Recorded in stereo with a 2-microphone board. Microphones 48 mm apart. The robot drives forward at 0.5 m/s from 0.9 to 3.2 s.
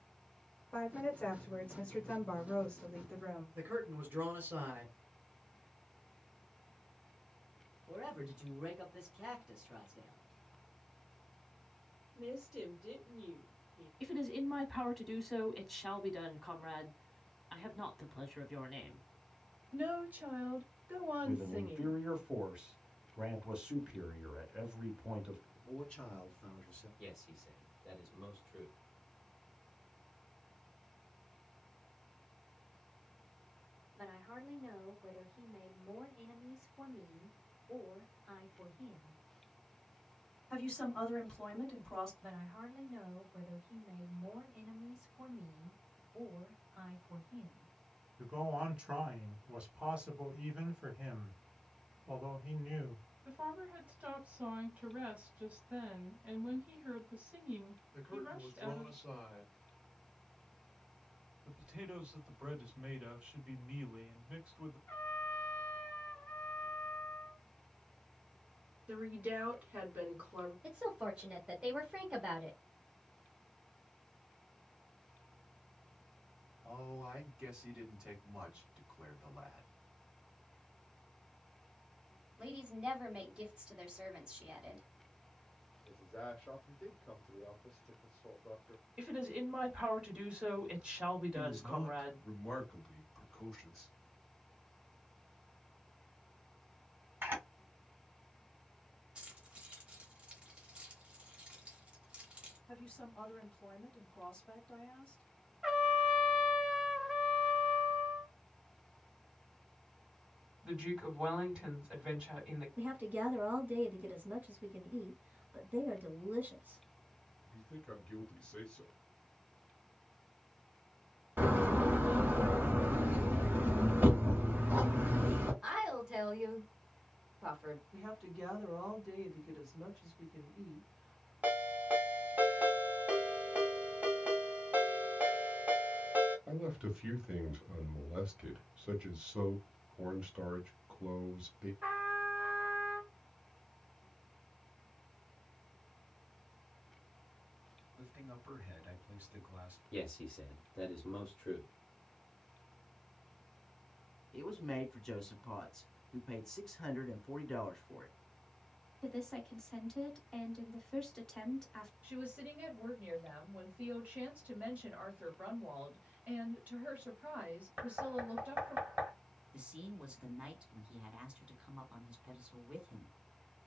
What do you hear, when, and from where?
0.7 s a woman speaking: 25° left (ahead or behind), 1.0 m; by 3.5 s 20° left (ahead or behind), 1.2 m
3.5 s a man speaking: 45° right (ahead or behind), 1.4 m
7.9 s a man speaking: 15° right (ahead or behind), 1.1 m
12.2 s a woman speaking: 5° right (ahead or behind), 1.2 m
14.0 s a woman speaking: 5° left (ahead or behind), 0.8 m
19.7 s a woman speaking: 35° right (ahead or behind), 1.1 m
21.2 s a man speaking: 20° right (ahead or behind), 0.8 m
25.6 s a man speaking: 20° left (ahead or behind), 1.8 m
27.0 s a man speaking: centre (ahead or behind), 1.5 m
34.0 s a woman speaking: 5° right (ahead or behind), 1.2 m
40.5 s a woman speaking: 15° left (ahead or behind), 2 m
42.2 s a woman speaking: 5° right (ahead or behind), 2 m
48.2 s a man speaking: 20° right (ahead or behind), 1.1 m
53.2 s a woman speaking: 30° right (ahead or behind), 1.1 m
57.9 s a man speaking: 5° right (ahead or behind), 1.7 m
61.5 s a man speaking: 20° right (ahead or behind), 1.2 m
64.9 s a trumpet: 45° left (ahead or behind), 0.9 m
68.9 s a woman speaking: 35° right (ahead or behind), 1.5 m
70.6 s a woman speaking: 20° right (ahead or behind), 0.9 m
76.6 s a man speaking: 20° right (ahead or behind), 1.5 m
82.4 s a woman speaking: 15° right (ahead or behind), 1.9 m
85.8 s a man speaking: 5° left (ahead or behind), 1.2 m
89.0 s a woman speaking: 15° right (ahead or behind), 1.6 m
91.3 s a man speaking: 5° left (ahead or behind), 1.8 m
97.2 s a camera shutter: 50° right (ahead or behind), 1.3 m
99.2 s keys jangling: 25° right (ahead or behind), 1.0 m
102.7 s a woman speaking: 25° left (ahead or behind), 1.5 m
105.6 s a trumpet: 10° right (ahead or behind), 0.5 m
110.6 s a woman speaking: 15° right (ahead or behind), 2.5 m
112.8 s a woman speaking: 40° right (ahead or behind), 1.1 m
117.5 s a man speaking: 20° left (ahead or behind), 1.5 m
121.4 s a door slam: 45° right (ahead or behind), 1.0 m
125.6 s a woman speaking: 15° right (ahead or behind), 1.0 m
127.9 s a woman speaking: 5° right (ahead or behind), 1.6 m
131.4 s a ringtone: 35° right (ahead or behind), 1.2 m
136.5 s a man speaking: 20° right (ahead or behind), 0.9 m
141.8 s a trumpet: 35° right (ahead or behind), 1.4 m
147.9 s a man speaking: 35° right (ahead or behind), 1.9 m
149.9 s a man speaking: 15° left (ahead or behind), 1.1 m
154.3 s a man speaking: 10° left (ahead or behind), 0.8 m
159.0 s a woman speaking: 10° left (ahead or behind), 0.8 m
162.0 s a woman speaking: 30° right (ahead or behind), 1.4 m
167.8 s knocking: 40° right (ahead or behind), 1.4 m
169.5 s a man speaking: 20° right (ahead or behind), 0.9 m